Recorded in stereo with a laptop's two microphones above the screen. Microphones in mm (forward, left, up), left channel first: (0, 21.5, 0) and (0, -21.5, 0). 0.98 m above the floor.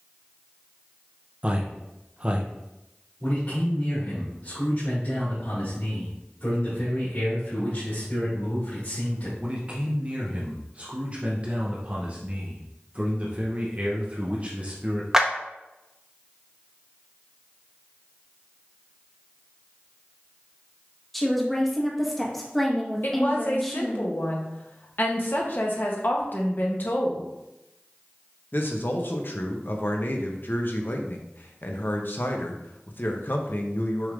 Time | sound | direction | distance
1.4 | a man speaking | 30° right (ahead or behind) | 0.6 m
3.2 | a man speaking | 55° left (ahead or behind) | 2 m
9.4 | a man speaking | 30° right (ahead or behind) | 0.7 m
15.1 | a clap | 15° right (ahead or behind) | 0.9 m
21.1 | a woman speaking | 5° left (ahead or behind) | 1.2 m
23.0 | a woman speaking | 55° left (ahead or behind) | 0.9 m
28.5 | a man speaking | 55° left (ahead or behind) | 0.7 m